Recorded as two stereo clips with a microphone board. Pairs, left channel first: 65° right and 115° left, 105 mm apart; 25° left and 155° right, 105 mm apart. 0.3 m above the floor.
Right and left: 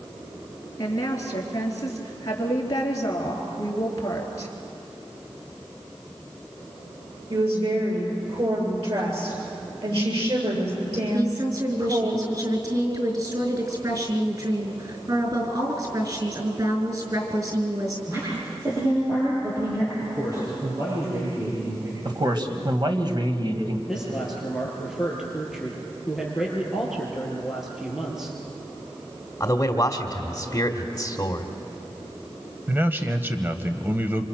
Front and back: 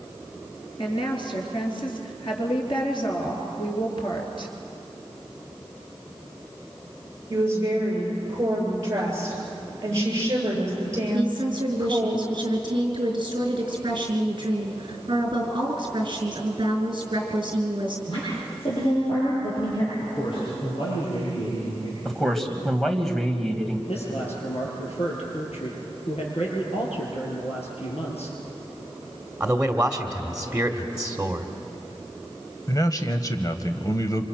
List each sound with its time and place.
0.8 s a woman speaking: 15° right, 4 m
7.3 s a woman speaking: 145° left, 7.5 m
11.1 s a woman speaking: 160° left, 4.5 m
18.1 s a woman speaking: 55° left, 6.5 m
20.0 s a man speaking: 55° left, 7 m
22.1 s a man speaking: 110° left, 2.0 m
23.9 s a woman speaking: 25° left, 6 m
29.4 s a man speaking: 85° right, 1.3 m
32.7 s a man speaking: 55° left, 1.3 m